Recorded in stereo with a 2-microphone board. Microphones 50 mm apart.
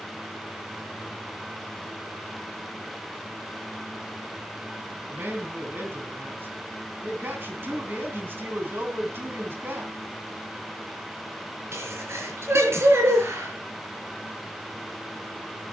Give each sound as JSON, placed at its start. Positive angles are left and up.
{"t": 5.1, "sound": "a man speaking", "side_deg": -50, "distance_m": 3.0}
{"t": 11.7, "sound": "a sneeze", "side_deg": -60, "distance_m": 6.5}